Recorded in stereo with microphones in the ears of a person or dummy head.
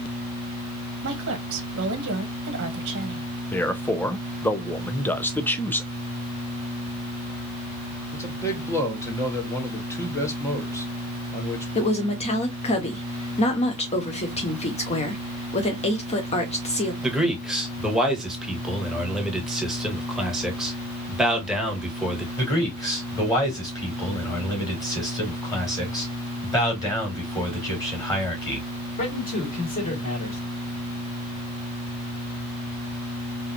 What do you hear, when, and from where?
1.0 s a woman speaking: 65° right (ahead or behind), 1.4 m
3.5 s a man speaking: 10° left (ahead or behind), 0.5 m
8.1 s a man speaking: 15° left (ahead or behind), 1.1 m
11.8 s a woman speaking: 30° left (ahead or behind), 1.0 m
17.0 s a man speaking: centre (ahead or behind), 1.4 m
22.4 s a man speaking: 20° left (ahead or behind), 2 m
29.0 s a man speaking: 40° left (ahead or behind), 2 m